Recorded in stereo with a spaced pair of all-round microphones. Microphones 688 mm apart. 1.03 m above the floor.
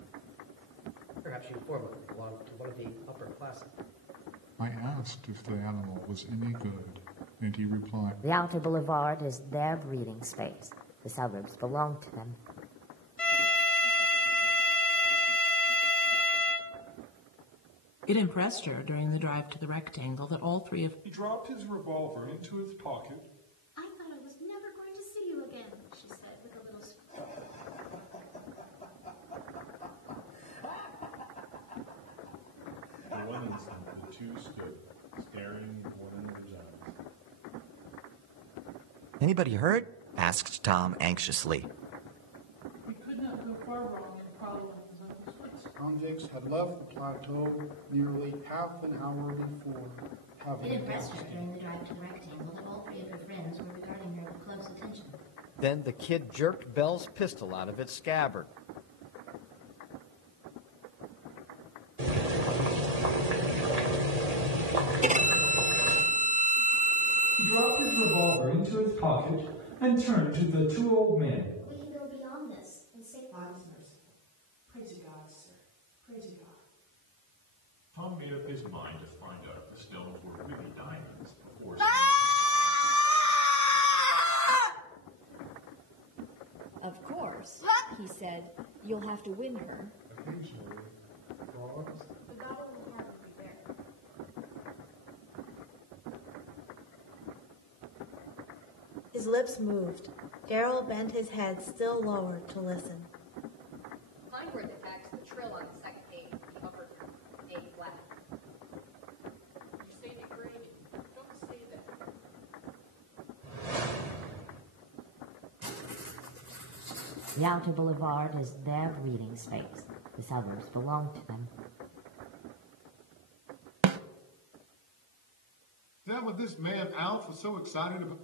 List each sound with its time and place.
1.2 s a man speaking: 80° right, 2.5 m
4.6 s a man speaking: 35° right (ahead or behind), 1.1 m
8.2 s a woman speaking: 5° left (ahead or behind), 0.7 m
13.2 s a violin: 55° left (ahead or behind), 1.2 m
18.1 s a woman speaking: 25° left (ahead or behind), 0.7 m
21.1 s a man speaking: 40° right (ahead or behind), 3 m
23.8 s a woman speaking: 20° left (ahead or behind), 3 m
27.1 s laughter: 10° left (ahead or behind), 3 m
33.1 s a man speaking: 50° right (ahead or behind), 1.6 m
39.2 s a man speaking: 70° right (ahead or behind), 0.6 m
42.9 s a woman speaking: 35° right (ahead or behind), 6.5 m
45.8 s a man speaking: 55° right (ahead or behind), 1.9 m
50.6 s a woman speaking: 15° right (ahead or behind), 8 m
55.6 s a man speaking: 75° left (ahead or behind), 0.6 m
62.0 s boiling: 65° right (ahead or behind), 2.0 m
65.0 s a violin: 15° right (ahead or behind), 0.5 m
67.4 s a man speaking: 5° left (ahead or behind), 8 m
71.6 s a woman speaking: 10° left (ahead or behind), 7.5 m
73.3 s a woman speaking: 5° right (ahead or behind), 8 m
77.9 s a man speaking: 25° right (ahead or behind), 8.5 m
81.8 s a shout: 25° left (ahead or behind), 1.1 m
86.8 s a woman speaking: 10° right (ahead or behind), 1.4 m
90.1 s a man speaking: 15° right (ahead or behind), 3.5 m
92.2 s a woman speaking: 70° right (ahead or behind), 6 m
99.1 s a woman speaking: 65° left (ahead or behind), 1.3 m
104.3 s a woman speaking: 80° right, 4 m
109.8 s a woman speaking: 85° right, 4.5 m
113.4 s a whoosh: 60° right (ahead or behind), 1.8 m
115.6 s writing: 30° right (ahead or behind), 8.5 m
117.4 s a woman speaking: 30° right (ahead or behind), 0.6 m
123.8 s a snare drum: 45° right (ahead or behind), 0.6 m
126.1 s a man speaking: 25° left (ahead or behind), 1.6 m